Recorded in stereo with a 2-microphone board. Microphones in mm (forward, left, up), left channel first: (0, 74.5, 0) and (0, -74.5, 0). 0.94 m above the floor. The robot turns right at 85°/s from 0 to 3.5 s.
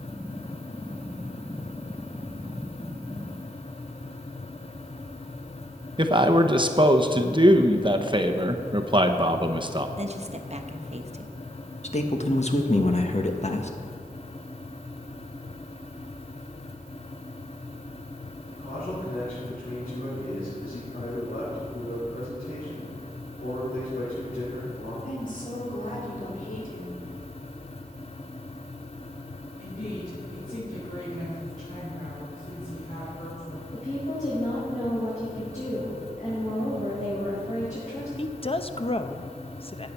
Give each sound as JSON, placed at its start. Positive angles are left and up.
{"t": 6.0, "sound": "a man speaking", "side_deg": -35, "distance_m": 0.9}
{"t": 10.0, "sound": "a woman speaking", "side_deg": -45, "distance_m": 1.0}
{"t": 11.8, "sound": "a man speaking", "side_deg": 50, "distance_m": 1.3}
{"t": 18.5, "sound": "a man speaking", "side_deg": 80, "distance_m": 6.5}
{"t": 25.0, "sound": "a woman speaking", "side_deg": 60, "distance_m": 3.0}
{"t": 29.6, "sound": "a woman speaking", "side_deg": 65, "distance_m": 5.0}
{"t": 33.7, "sound": "a woman speaking", "side_deg": 60, "distance_m": 5.5}
{"t": 38.2, "sound": "a woman speaking", "side_deg": 40, "distance_m": 0.7}